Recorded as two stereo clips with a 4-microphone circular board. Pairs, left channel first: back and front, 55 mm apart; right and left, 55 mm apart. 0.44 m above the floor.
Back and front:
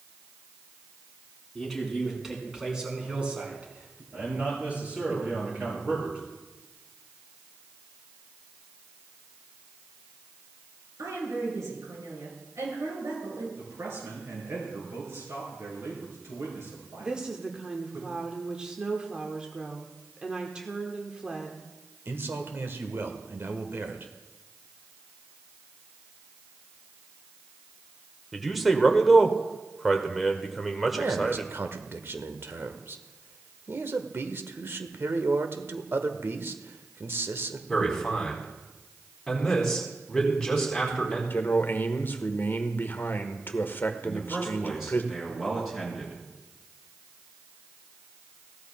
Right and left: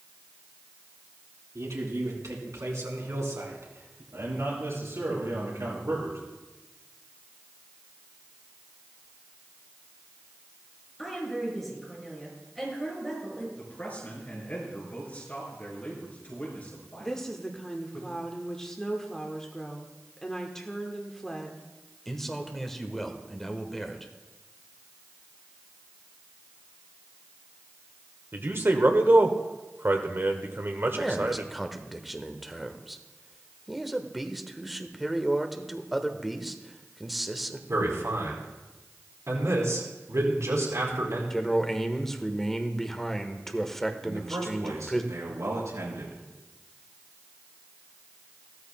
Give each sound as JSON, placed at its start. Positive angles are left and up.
{"t": 1.6, "sound": "a man speaking", "azimuth_deg": 95, "distance_m": 4.0}
{"t": 4.1, "sound": "a man speaking", "azimuth_deg": 60, "distance_m": 8.0}
{"t": 11.0, "sound": "a woman speaking", "azimuth_deg": -5, "distance_m": 7.0}
{"t": 13.6, "sound": "a man speaking", "azimuth_deg": -30, "distance_m": 6.0}
{"t": 17.0, "sound": "a woman speaking", "azimuth_deg": -35, "distance_m": 1.3}
{"t": 22.1, "sound": "a man speaking", "azimuth_deg": -10, "distance_m": 1.5}
{"t": 28.3, "sound": "a man speaking", "azimuth_deg": 90, "distance_m": 1.4}
{"t": 30.9, "sound": "a man speaking", "azimuth_deg": 0, "distance_m": 1.1}
{"t": 37.7, "sound": "a man speaking", "azimuth_deg": 100, "distance_m": 4.5}
{"t": 41.3, "sound": "a man speaking", "azimuth_deg": -170, "distance_m": 1.1}
{"t": 44.0, "sound": "a man speaking", "azimuth_deg": 85, "distance_m": 5.0}